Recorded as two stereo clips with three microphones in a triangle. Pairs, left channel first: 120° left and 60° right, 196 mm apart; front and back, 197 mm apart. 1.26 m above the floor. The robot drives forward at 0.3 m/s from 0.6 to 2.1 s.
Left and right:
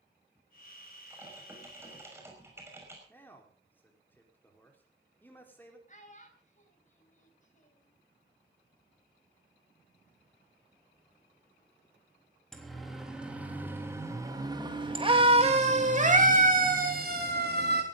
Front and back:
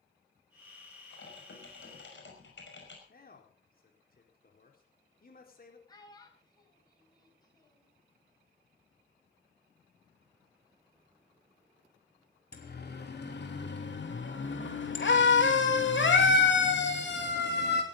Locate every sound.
1.1 s typing on a keyboard: 15° left, 6 m; by 3.0 s 20° left, 5.5 m
3.1 s a man speaking: 40° left, 4.5 m
5.9 s a child speaking: 70° left, 4 m
12.5 s a siren: 30° left, 3.5 m; by 17.8 s 30° right, 3.5 m